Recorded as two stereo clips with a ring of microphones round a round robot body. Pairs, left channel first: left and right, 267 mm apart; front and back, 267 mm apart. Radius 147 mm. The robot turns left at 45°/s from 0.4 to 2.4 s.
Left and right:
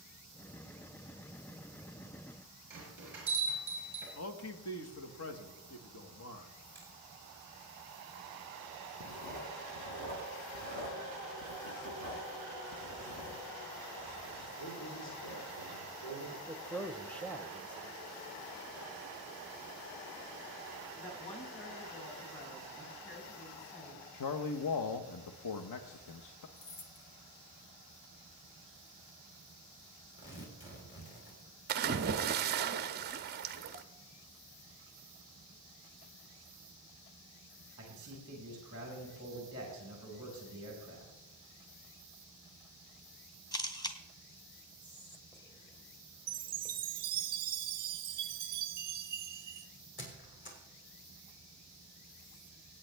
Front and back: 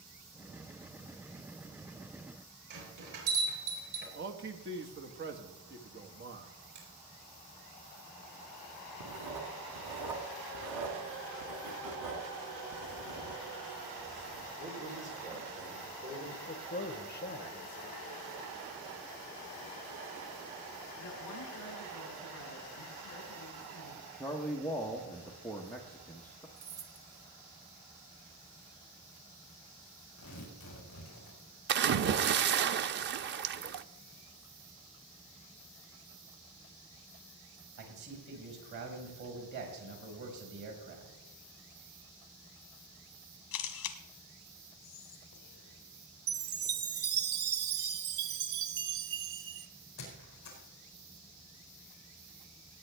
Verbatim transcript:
I'll keep these for the present, if you don't mind. The frozen shadows. Charlie Wall and the Four Mexicans. I can see figures crowding the forward decks and upper works of the aircraft.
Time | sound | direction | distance
2.7 | a bell | 175° right | 5 m
4.2 | a man speaking | 130° left | 1.4 m
6.8 | a finger snap | 170° left | 7 m
9.0 | writing | 160° left | 2.5 m
14.6 | a man speaking | 130° left | 3.5 m
16.5 | a man speaking | 5° left | 0.8 m
21.0 | a woman speaking | 30° left | 5.5 m
24.1 | a man speaking | 85° left | 0.8 m
26.6 | keys jangling | 140° left | 1.4 m
30.2 | tearing paper | 45° left | 4.5 m
31.7 | a splash | 140° right | 0.5 m
37.8 | a man speaking | 165° right | 5 m
43.5 | a camera shutter | 15° left | 1.6 m
44.8 | whispering | 20° left | 4 m
46.3 | a chime | 150° right | 0.9 m
50.0 | a squeak | 45° left | 4 m